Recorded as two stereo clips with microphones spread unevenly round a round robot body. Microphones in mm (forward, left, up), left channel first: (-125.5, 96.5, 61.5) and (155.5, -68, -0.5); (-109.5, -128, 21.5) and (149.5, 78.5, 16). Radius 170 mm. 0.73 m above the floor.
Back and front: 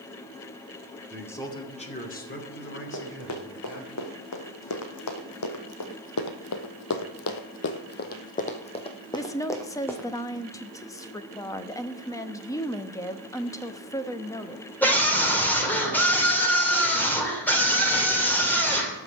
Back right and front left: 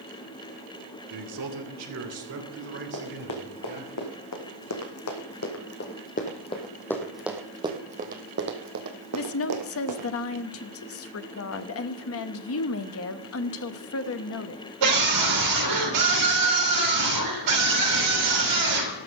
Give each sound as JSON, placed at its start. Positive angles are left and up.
{"t": 1.1, "sound": "a man speaking", "azimuth_deg": 60, "distance_m": 1.9}
{"t": 2.9, "sound": "running footsteps", "azimuth_deg": -170, "distance_m": 3.0}
{"t": 9.1, "sound": "a woman speaking", "azimuth_deg": -125, "distance_m": 0.7}
{"t": 14.8, "sound": "a scream", "azimuth_deg": 60, "distance_m": 3.0}